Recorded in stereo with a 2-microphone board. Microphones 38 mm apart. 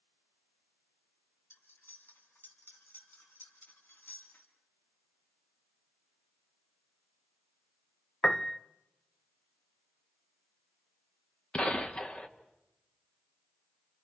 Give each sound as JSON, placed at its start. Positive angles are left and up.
{"t": 1.5, "sound": "cutlery clinking", "side_deg": 75, "distance_m": 4.0}
{"t": 8.2, "sound": "a piano", "side_deg": 20, "distance_m": 0.5}
{"t": 11.5, "sound": "a gunshot", "side_deg": 30, "distance_m": 1.5}